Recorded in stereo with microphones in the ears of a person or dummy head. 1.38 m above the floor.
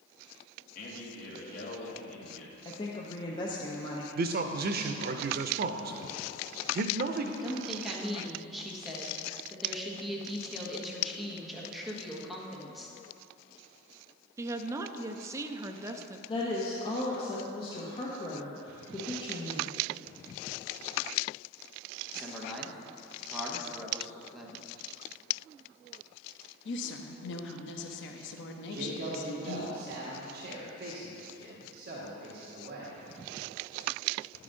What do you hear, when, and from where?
0.8 s a man speaking: 55° left (ahead or behind), 1.9 m
2.6 s a woman speaking: 20° left (ahead or behind), 0.7 m
4.2 s a man speaking: 55° right (ahead or behind), 0.5 m
7.4 s a woman speaking: 5° right (ahead or behind), 1.5 m
14.4 s a woman speaking: 20° right (ahead or behind), 0.5 m
16.3 s a woman speaking: 25° left (ahead or behind), 1.1 m
22.1 s a man speaking: centre (ahead or behind), 1.3 m
26.6 s a woman speaking: 65° left (ahead or behind), 0.9 m
28.7 s a man speaking: 60° right (ahead or behind), 1.6 m